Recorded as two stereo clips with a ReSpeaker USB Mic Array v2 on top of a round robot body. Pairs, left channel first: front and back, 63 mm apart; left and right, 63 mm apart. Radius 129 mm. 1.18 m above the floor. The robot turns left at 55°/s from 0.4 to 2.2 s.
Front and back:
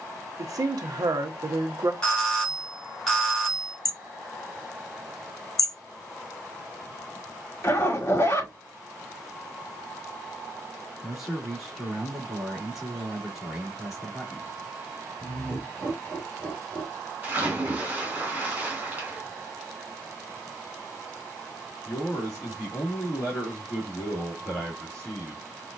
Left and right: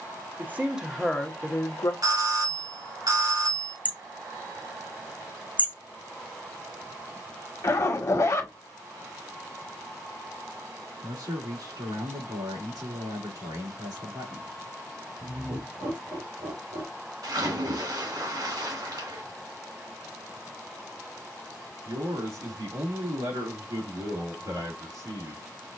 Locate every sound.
0.4 s a woman speaking: 145° right, 1.1 m; by 1.9 s 130° left, 1.1 m
2.0 s a doorbell: 75° right, 2.5 m; by 3.8 s 85° right, 2.5 m
3.9 s hammering: 25° right, 0.7 m
7.6 s a zipper: 50° left, 1.5 m
11.0 s a man speaking: 90° right, 2.5 m
15.2 s laughter: 100° right, 2.5 m
17.2 s a splash: 110° right, 2.5 m
21.9 s a man speaking: 80° right, 2.5 m